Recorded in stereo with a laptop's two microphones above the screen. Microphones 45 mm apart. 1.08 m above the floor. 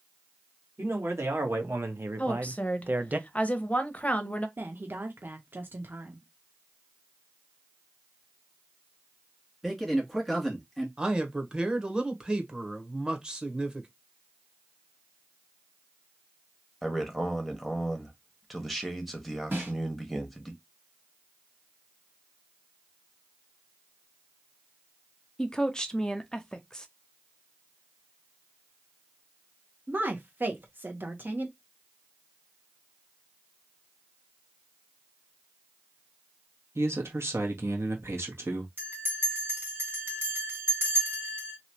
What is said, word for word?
You know where they are, white woman, he replied. How absurd. They are dead. As if one crown were not. Then he dodged back just in time. Bake it in a quick oven, and I have prepared a little paper of much significance. I read on and on till the shades of the afternoon began to deepen. He coached me in ethics. My faith, said D'Artagnan. He is at her side again in a pace or two.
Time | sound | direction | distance
0.8 | a man speaking | 75° right (ahead or behind) | 1.5 m
2.2 | a woman speaking | 30° left (ahead or behind) | 0.6 m
4.6 | a woman speaking | 50° right (ahead or behind) | 0.5 m
9.6 | a man speaking | centre (ahead or behind) | 2.0 m
11.0 | a man speaking | 20° right (ahead or behind) | 0.9 m
16.8 | a man speaking | centre (ahead or behind) | 1.5 m
19.5 | a snare drum | 50° right (ahead or behind) | 2.5 m
25.4 | a woman speaking | 15° left (ahead or behind) | 0.6 m
29.9 | a woman speaking | 45° right (ahead or behind) | 1.2 m
36.8 | a man speaking | 70° right (ahead or behind) | 1.4 m
38.8 | a bell | 55° right (ahead or behind) | 1.9 m